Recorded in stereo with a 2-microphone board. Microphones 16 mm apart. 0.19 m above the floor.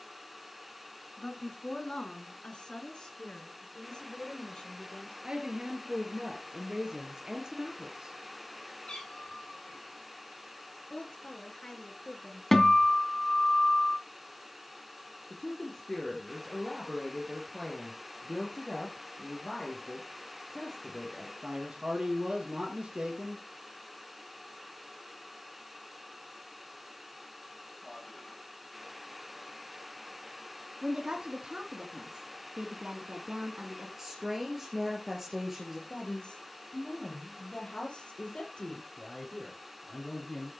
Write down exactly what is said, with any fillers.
But before long, a subtle spirit of insubordination began. I have a handful of nuts and raisins and some apples. Old fellow highly approved of it. The two conspirators elaborated their plan, built it up, revised it, tested it at Cyrus Harding was not mistaken. When they got to the top of the fence, they began to get down on the strange manifestations of bodies. No, the house is empty. Right here. I'm going to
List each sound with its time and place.
1.2 s a woman speaking: 40° left (ahead or behind), 2 m; by 5.1 s 65° left (ahead or behind), 4.5 m
5.2 s a woman speaking: 45° right (ahead or behind), 3.5 m
8.9 s a cat meowing: 85° left, 5.5 m
10.9 s a woman speaking: 60° left (ahead or behind), 3 m
12.5 s a guitar: 25° left (ahead or behind), 1.8 m
15.3 s a woman speaking: 20° left (ahead or behind), 3 m
21.4 s a man speaking: 65° right (ahead or behind), 3.5 m
27.8 s a man speaking: 80° left, 8.5 m
30.8 s a woman speaking: 50° right (ahead or behind), 2 m
34.0 s a woman speaking: 10° right (ahead or behind), 3 m
35.9 s a woman speaking: 75° left (ahead or behind), 6.5 m
39.0 s a man speaking: 75° left (ahead or behind), 7 m